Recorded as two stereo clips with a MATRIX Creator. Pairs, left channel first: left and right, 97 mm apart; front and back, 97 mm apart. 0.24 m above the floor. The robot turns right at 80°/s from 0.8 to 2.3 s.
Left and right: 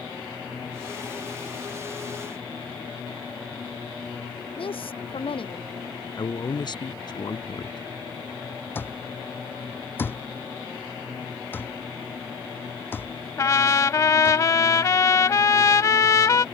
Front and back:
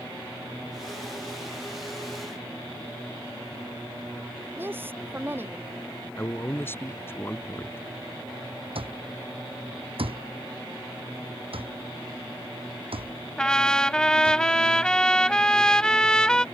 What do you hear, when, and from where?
4.6 s a woman speaking: 110° left
6.2 s a man speaking: 65° left
8.8 s an alarm clock: 160° left
13.4 s a trumpet: 75° left